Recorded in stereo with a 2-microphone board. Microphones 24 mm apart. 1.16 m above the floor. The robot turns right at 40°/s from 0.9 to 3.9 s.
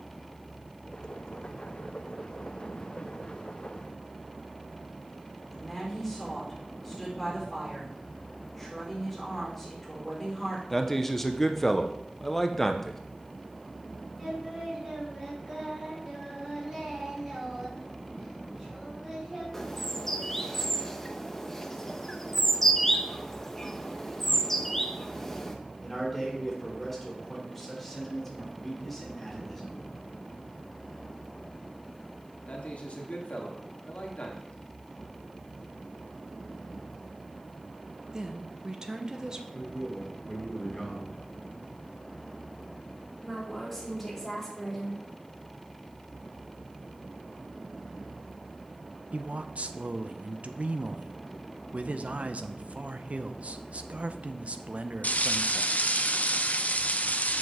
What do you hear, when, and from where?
5.5 s a woman speaking: 5° left (ahead or behind), 4 m
10.7 s a man speaking: 10° left (ahead or behind), 0.7 m
14.2 s singing: 20° right (ahead or behind), 5 m
19.5 s a bird: 15° left (ahead or behind), 0.8 m
25.8 s a man speaking: 5° left (ahead or behind), 3.5 m
32.5 s a man speaking: 55° left (ahead or behind), 1.7 m
38.1 s a woman speaking: 25° right (ahead or behind), 0.8 m
39.5 s a man speaking: 20° left (ahead or behind), 3 m
43.2 s a woman speaking: centre (ahead or behind), 3.5 m
49.1 s a man speaking: 60° right (ahead or behind), 0.6 m
55.0 s frying: 80° left, 0.5 m